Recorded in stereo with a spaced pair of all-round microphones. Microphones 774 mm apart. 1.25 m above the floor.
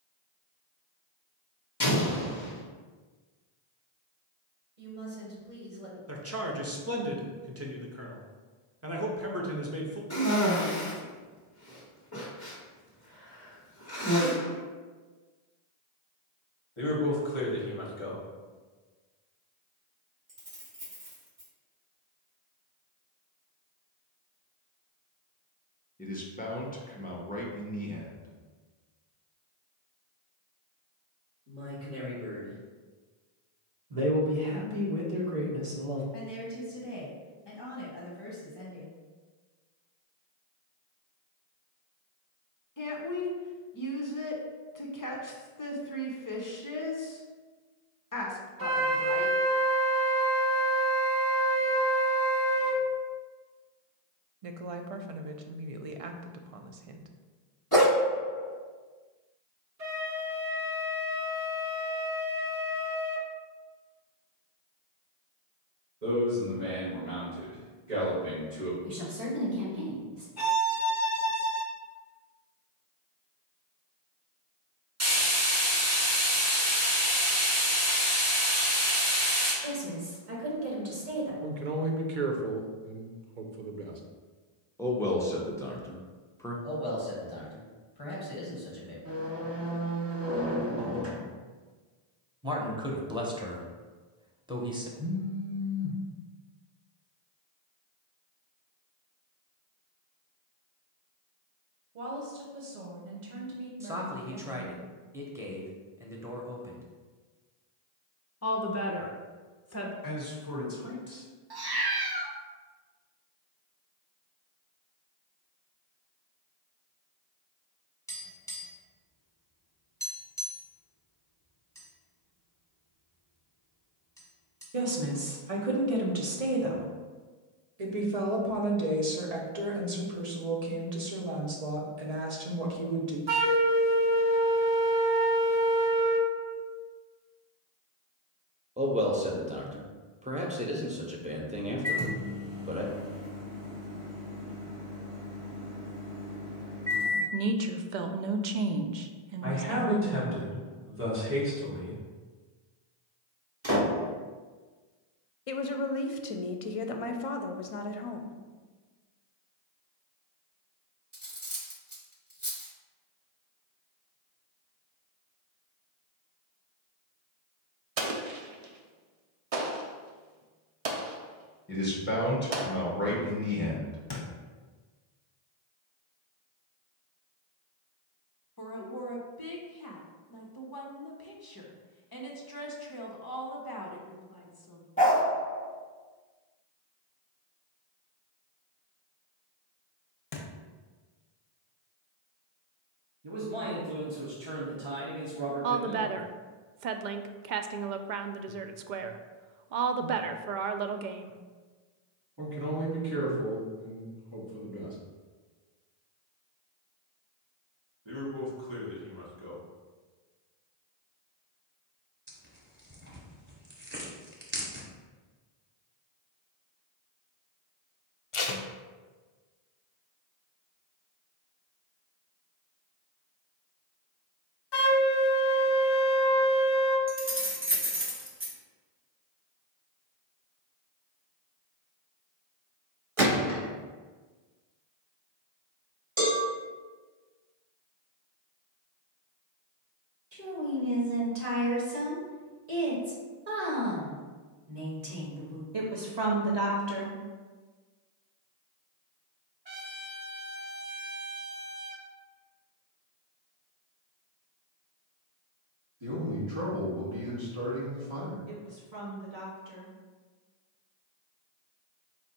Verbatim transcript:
The charge is splendid, continued the colonel, and I hope Pemberton is made full... They were both clear that he must go. It is bound to come out right in the end. My canary bird. They will be happy with their greatness and love. And there it is today, and on it are the verses ending. Can't we use it to catch the three fishes? Asked Button-Bright. Nikolai Parfenovich immediately acted upon this hint. Those in the van were mounted, galloping to a... We shall serve in a campaign. Yes, miss. I couldn't get him to stay, though. One can only be careful and hope for the best. Oh, well, said the doctor. Per- oh, well, said the doctor. Perhaps it isn't such a big... Martin could have blessed her, though he said... Wallace took the sword and turned to meet... Softly he tried it. It gave, and the door opened. All the better, said... As for its height... Yes, miss. I couldn't get him to stay, though. It befell upon a day Sir Ector and Sir Percival came to Sir Lancelot and asked him what he would do. Oh, well, said the doctor. Perhaps it isn't such a bad thing after all. But I... Nature felt no change. And I have attempted, thus hastily... It was a relief to me to hear that my father was not at home. It is bound to come out right in the end. For it wore a big hat like the one in the picture, and its dress trailed all about it, replied Sylvia. It was my influence which turned the tide against Robert All Pittman. The better, said Link, casting a look round the deserted square. All the better for our little game. One can only be careful and hope for the best. They were both clear that he must go. Chewing isn't tiresome. It's fun, maintained the Whoop. It was from the doctor. The only trouble will be in starting the fire. It was from the doctor.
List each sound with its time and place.
1.8 s an explosion: 25° left (ahead or behind), 1.1 m
4.8 s a woman speaking: 65° right (ahead or behind), 1.5 m
6.1 s a man speaking: 20° right (ahead or behind), 0.6 m
10.1 s a cough: 30° left (ahead or behind), 1.1 m
16.8 s a man speaking: 40° left (ahead or behind), 1.1 m
20.3 s keys jangling: 75° right (ahead or behind), 1.5 m
26.0 s a man speaking: 10° left (ahead or behind), 0.8 m
31.5 s a man speaking: 50° right (ahead or behind), 2.0 m
33.9 s a man speaking: 50° right (ahead or behind), 1.3 m
36.1 s a woman speaking: 30° left (ahead or behind), 1.4 m
42.8 s a woman speaking: 25° left (ahead or behind), 0.8 m
48.6 s a flute: 20° right (ahead or behind), 1.6 m
54.4 s a woman speaking: 55° right (ahead or behind), 0.5 m
57.7 s a dog barking: 30° left (ahead or behind), 1.0 m
59.8 s a flute: 55° right (ahead or behind), 0.9 m
66.0 s a man speaking: 65° right (ahead or behind), 1.7 m
68.8 s a woman speaking: 55° right (ahead or behind), 1.6 m
70.4 s a violin: 20° left (ahead or behind), 0.8 m
75.0 s frying: 70° right (ahead or behind), 1.7 m
79.6 s a woman speaking: 75° right (ahead or behind), 1.4 m
81.4 s a man speaking: 80° right, 0.9 m
84.8 s a man speaking: 5° left (ahead or behind), 0.8 m
86.6 s a man speaking: 30° left (ahead or behind), 1.4 m
89.0 s a squeak: 20° right (ahead or behind), 0.6 m
92.4 s a man speaking: 5° right (ahead or behind), 0.7 m
95.0 s a phone buzzing: 15° right (ahead or behind), 0.8 m
102.0 s a woman speaking: 65° right (ahead or behind), 0.9 m
103.8 s a man speaking: 5° right (ahead or behind), 0.7 m
108.4 s a woman speaking: 20° left (ahead or behind), 0.7 m
110.0 s a man speaking: 25° left (ahead or behind), 1.3 m
111.5 s a cat meowing: 35° right (ahead or behind), 0.6 m
118.1 s tapping: 5° left (ahead or behind), 1.6 m
124.7 s a woman speaking: 50° right (ahead or behind), 0.9 m
127.8 s a woman speaking: 55° right (ahead or behind), 0.9 m
133.3 s a flute: 45° right (ahead or behind), 0.5 m
138.8 s a man speaking: 10° right (ahead or behind), 0.6 m
141.8 s a microwave: 25° right (ahead or behind), 1.4 m
147.3 s a woman speaking: 75° right (ahead or behind), 0.6 m
149.4 s a man speaking: 15° right (ahead or behind), 1.6 m
153.6 s a door slam: 35° right (ahead or behind), 1.8 m
155.5 s a woman speaking: 50° left (ahead or behind), 0.5 m
161.1 s cutlery clinking: 20° right (ahead or behind), 0.8 m
168.0 s an explosion: 50° right (ahead or behind), 0.6 m
171.7 s a man speaking: 15° left (ahead or behind), 1.4 m
174.1 s a thud: 30° left (ahead or behind), 0.7 m
178.6 s a woman speaking: 30° left (ahead or behind), 0.8 m
185.0 s a dog barking: 10° left (ahead or behind), 0.8 m
190.3 s a thud: 50° left (ahead or behind), 0.7 m
193.2 s a man speaking: 40° right (ahead or behind), 0.7 m
195.6 s a woman speaking: 75° right (ahead or behind), 0.6 m
202.4 s a man speaking: 30° right (ahead or behind), 1.6 m
208.1 s a man speaking: 35° right (ahead or behind), 1.4 m
212.3 s tearing paper: 15° right (ahead or behind), 0.8 m
218.3 s tape being pulled: 45° left (ahead or behind), 0.5 m
224.7 s a flute: 35° left (ahead or behind), 0.7 m
227.1 s keys jangling: 15° right (ahead or behind), 0.7 m
233.2 s a gunshot: 50° right (ahead or behind), 1.8 m
236.2 s a cowbell: 35° right (ahead or behind), 1.7 m
240.3 s a woman speaking: 55° right (ahead or behind), 1.6 m
245.7 s a woman speaking: 35° right (ahead or behind), 0.6 m
249.7 s a trumpet: 55° right (ahead or behind), 1.2 m
256.0 s a man speaking: 35° right (ahead or behind), 2.0 m
258.5 s a woman speaking: 75° right (ahead or behind), 2.0 m